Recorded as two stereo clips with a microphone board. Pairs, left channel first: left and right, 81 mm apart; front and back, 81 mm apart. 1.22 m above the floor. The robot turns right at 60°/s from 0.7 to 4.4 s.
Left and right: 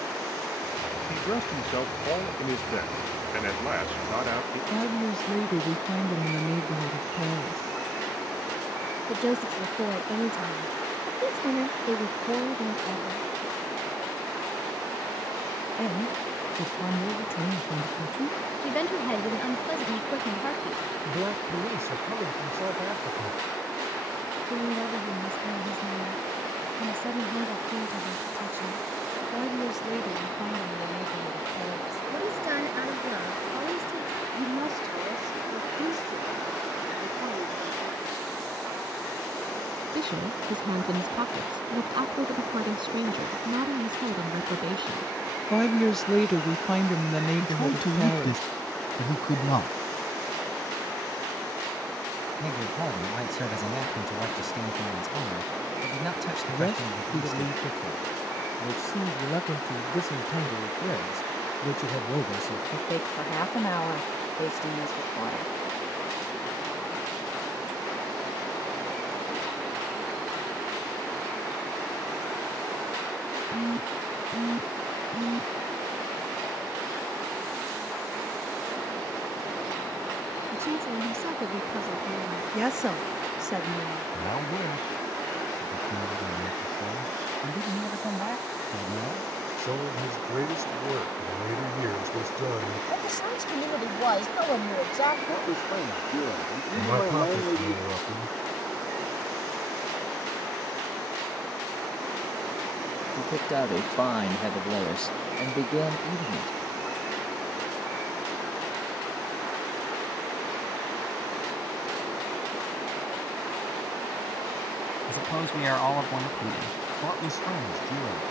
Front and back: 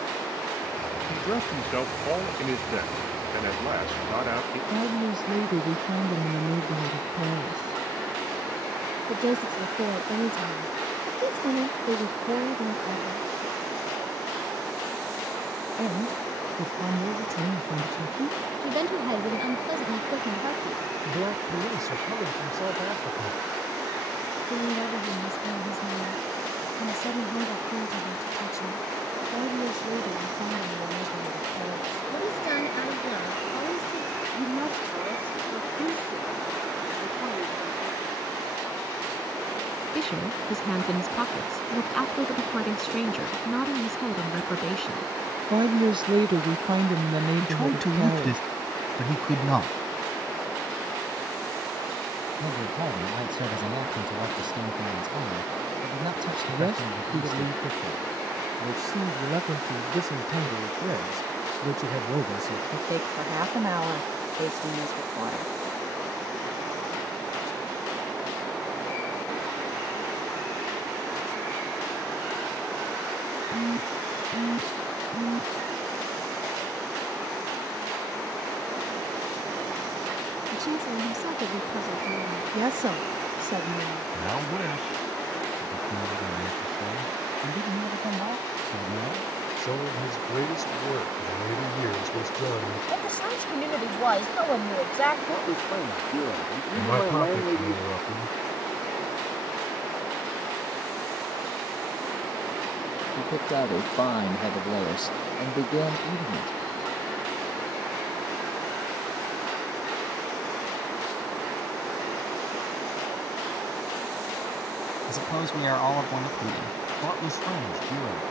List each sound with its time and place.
1.1 s a man speaking: 35° left; by 4.6 s 130° right
4.7 s a woman speaking: 170° left
9.1 s a woman speaking: 165° right
15.8 s a woman speaking: 140° left
18.6 s a woman speaking: 160° left
21.1 s a man speaking: 140° right
24.5 s a woman speaking: 35° right
29.3 s a woman speaking: 170° right
32.1 s a woman speaking: 40° right
34.3 s a woman speaking: 115° right
40.0 s a woman speaking: 85° right
45.5 s a woman speaking: 175° left
47.4 s a man speaking: 85° left
52.4 s a man speaking: 175° right
56.5 s a man speaking: 140° left
62.9 s a woman speaking: 135° left
73.5 s a phone buzzing: 145° right
80.5 s a woman speaking: 145° right
82.5 s a woman speaking: 170° right
84.1 s a man speaking: 95° left
87.4 s a man speaking: 175° left
89.6 s a man speaking: 40° right
92.9 s a woman speaking: 70° left
95.3 s a man speaking: 60° left
96.8 s a man speaking: 65° right
103.2 s a man speaking: 15° left
115.1 s a man speaking: 25° left
117.0 s a man speaking: 50° left